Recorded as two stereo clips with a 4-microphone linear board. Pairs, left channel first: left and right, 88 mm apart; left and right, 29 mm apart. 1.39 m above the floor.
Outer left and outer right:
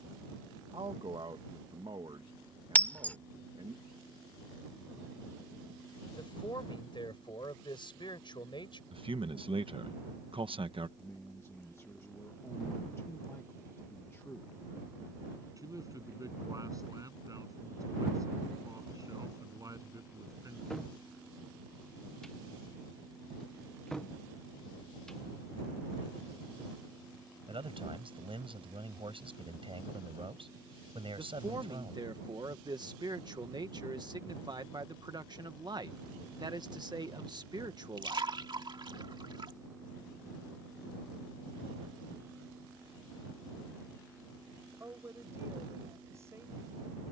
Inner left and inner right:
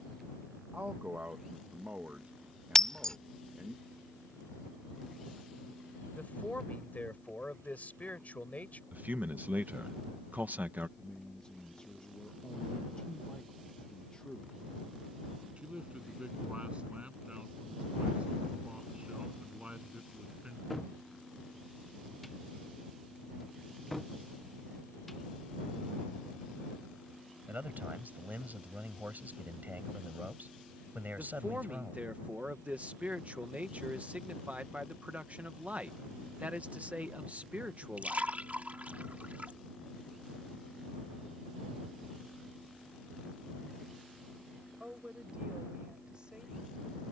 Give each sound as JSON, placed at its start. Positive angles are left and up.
{"t": 0.7, "sound": "a man speaking", "side_deg": -70}
{"t": 2.8, "sound": "breaking glass", "side_deg": 20}
{"t": 6.2, "sound": "a man speaking", "side_deg": 65}
{"t": 8.9, "sound": "a man speaking", "side_deg": -80}
{"t": 11.0, "sound": "a man speaking", "side_deg": 30}
{"t": 15.6, "sound": "a man speaking", "side_deg": -40}
{"t": 20.7, "sound": "a cupboard door", "side_deg": 5}
{"t": 27.5, "sound": "a man speaking", "side_deg": -80}
{"t": 31.2, "sound": "a man speaking", "side_deg": -55}
{"t": 38.0, "sound": "a splash", "side_deg": -60}
{"t": 44.8, "sound": "a woman speaking", "side_deg": -30}